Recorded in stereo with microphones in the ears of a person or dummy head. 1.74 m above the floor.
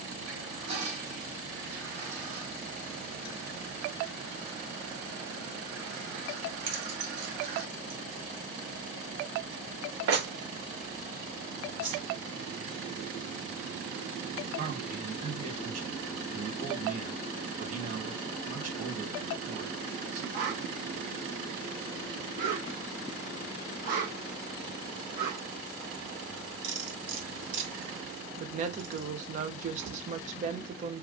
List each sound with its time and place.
0.3 s a toilet flushing: 60° right (ahead or behind), 2.5 m
6.7 s keys jangling: 65° right (ahead or behind), 2 m
11.8 s a whoosh: 10° right (ahead or behind), 1.4 m
14.6 s a man speaking: 45° right (ahead or behind), 2.5 m
20.3 s a whoosh: 60° right (ahead or behind), 2.5 m
26.6 s cutlery clinking: 40° right (ahead or behind), 2.5 m
28.4 s a woman speaking: 40° right (ahead or behind), 1.0 m